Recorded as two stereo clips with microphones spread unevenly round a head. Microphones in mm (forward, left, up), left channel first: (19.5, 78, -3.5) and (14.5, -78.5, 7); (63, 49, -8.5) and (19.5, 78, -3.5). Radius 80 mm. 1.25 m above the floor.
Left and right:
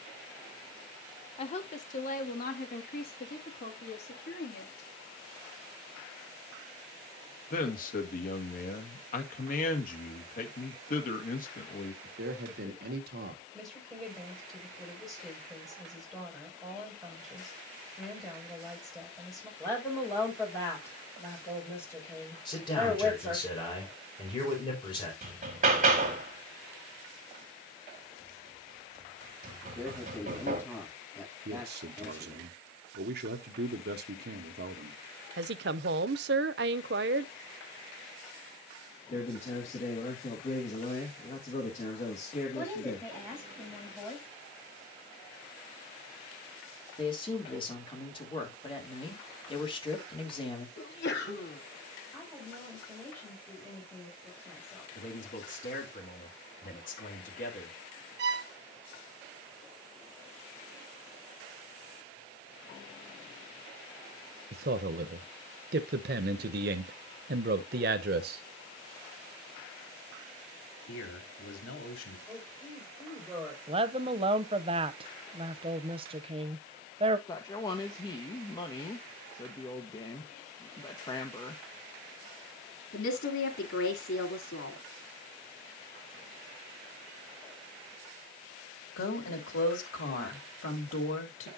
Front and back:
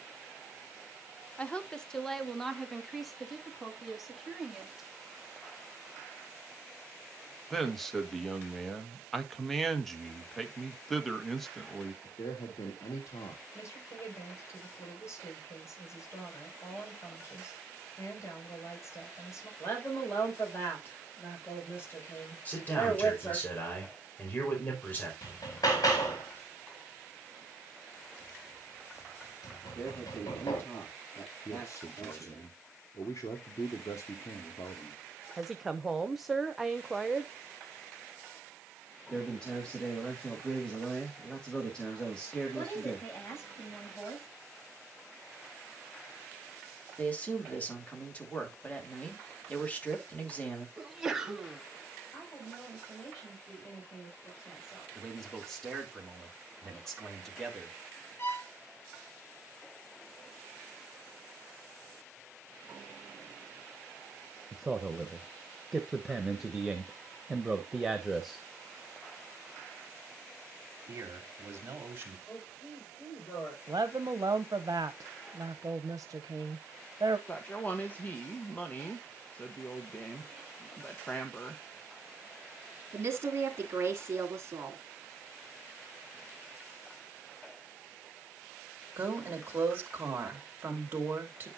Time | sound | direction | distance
1.4 | a woman speaking | 30° left | 0.7 m
7.5 | a man speaking | 50° left | 1.7 m
12.0 | a man speaking | 65° right | 1.6 m
13.5 | a woman speaking | straight ahead | 6 m
19.6 | a woman speaking | 15° left | 5.5 m
22.4 | a man speaking | 25° left | 4.5 m
25.2 | hammering | 45° right | 2.5 m
29.6 | a man speaking | 10° left | 8.5 m
31.4 | a man speaking | 70° right | 1.0 m
35.4 | a woman speaking | 125° right | 0.5 m
39.1 | a man speaking | 40° left | 2 m
42.5 | a woman speaking | 10° left | 7 m
47.0 | a man speaking | 30° left | 3 m
50.8 | a sneeze | 65° left | 2 m
52.1 | a woman speaking | 5° left | 6 m
55.0 | a man speaking | 50° left | 3 m
58.2 | a violin | 100° right | 0.5 m
64.5 | a man speaking | 130° right | 0.6 m
70.9 | a man speaking | 100° left | 3 m
72.3 | a man speaking | 5° right | 5.5 m
73.7 | a woman speaking | 155° right | 0.6 m
77.3 | a man speaking | 25° left | 1.1 m
82.9 | a woman speaking | 105° left | 3 m
89.0 | a woman speaking | 90° left | 3 m